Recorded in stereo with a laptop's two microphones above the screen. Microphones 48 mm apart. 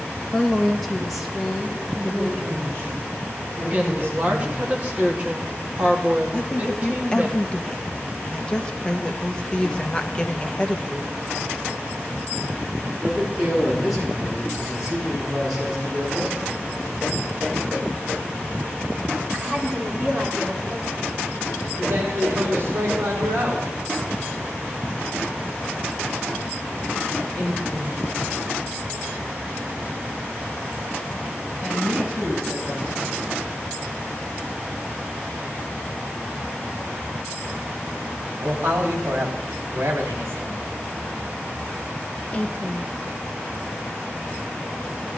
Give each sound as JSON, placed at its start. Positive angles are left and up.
{"t": 0.3, "sound": "a woman speaking", "side_deg": 15, "distance_m": 0.7}
{"t": 1.9, "sound": "a woman speaking", "side_deg": -45, "distance_m": 4.5}
{"t": 3.7, "sound": "a woman speaking", "side_deg": -30, "distance_m": 1.8}
{"t": 6.3, "sound": "a woman speaking", "side_deg": 15, "distance_m": 0.7}
{"t": 13.0, "sound": "a man speaking", "side_deg": 0, "distance_m": 5.0}
{"t": 19.3, "sound": "a woman speaking", "side_deg": -10, "distance_m": 2.0}
{"t": 21.8, "sound": "a man speaking", "side_deg": -65, "distance_m": 2.5}
{"t": 27.4, "sound": "a woman speaking", "side_deg": 25, "distance_m": 3.5}
{"t": 31.6, "sound": "a woman speaking", "side_deg": -25, "distance_m": 4.0}
{"t": 38.4, "sound": "a man speaking", "side_deg": -70, "distance_m": 2.5}
{"t": 42.3, "sound": "a woman speaking", "side_deg": 25, "distance_m": 0.5}